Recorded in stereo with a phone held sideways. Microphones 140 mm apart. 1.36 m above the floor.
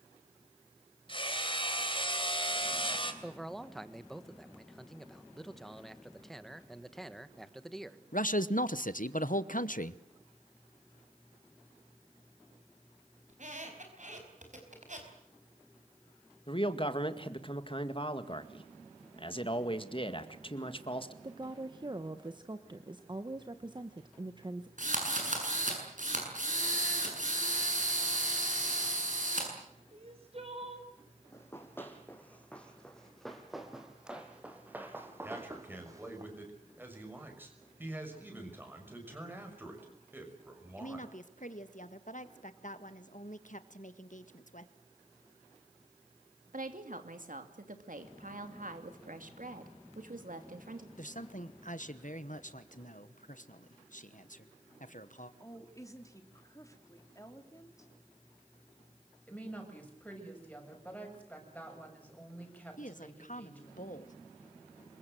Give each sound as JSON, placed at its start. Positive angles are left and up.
{"t": 1.1, "sound": "hammering", "side_deg": 40, "distance_m": 3.0}
{"t": 3.2, "sound": "a man speaking", "side_deg": 0, "distance_m": 1.3}
{"t": 8.1, "sound": "a man speaking", "side_deg": 75, "distance_m": 1.0}
{"t": 13.3, "sound": "a squeak", "side_deg": -60, "distance_m": 5.0}
{"t": 16.5, "sound": "a man speaking", "side_deg": 40, "distance_m": 2.0}
{"t": 21.2, "sound": "a woman speaking", "side_deg": -35, "distance_m": 1.2}
{"t": 24.8, "sound": "a drill", "side_deg": -65, "distance_m": 8.0}
{"t": 29.9, "sound": "crying", "side_deg": -45, "distance_m": 4.5}
{"t": 31.3, "sound": "running footsteps", "side_deg": 20, "distance_m": 3.5}
{"t": 35.2, "sound": "a man speaking", "side_deg": -15, "distance_m": 6.0}
{"t": 40.8, "sound": "a woman speaking", "side_deg": 65, "distance_m": 1.6}
{"t": 46.5, "sound": "a woman speaking", "side_deg": -75, "distance_m": 2.5}
{"t": 51.0, "sound": "a man speaking", "side_deg": 65, "distance_m": 1.2}
{"t": 55.4, "sound": "a woman speaking", "side_deg": 25, "distance_m": 3.0}
{"t": 59.3, "sound": "a woman speaking", "side_deg": 10, "distance_m": 7.5}
{"t": 62.8, "sound": "a woman speaking", "side_deg": 65, "distance_m": 1.4}